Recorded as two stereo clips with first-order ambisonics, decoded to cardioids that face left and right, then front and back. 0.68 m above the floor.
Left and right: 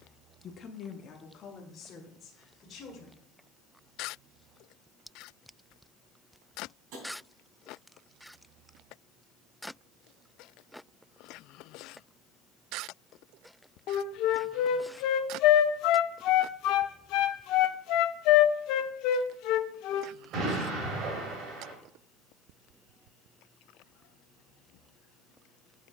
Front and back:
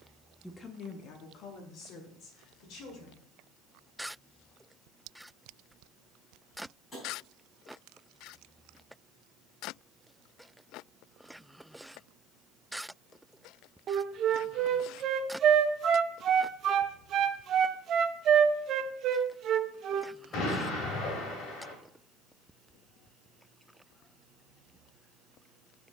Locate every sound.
0.4 s a woman speaking: 80° left, 0.5 m; by 3.2 s 25° left, 2.5 m
6.9 s tapping: 70° right, 3.5 m
13.9 s a flute: 125° left, 0.6 m
20.3 s an explosion: 45° right, 3 m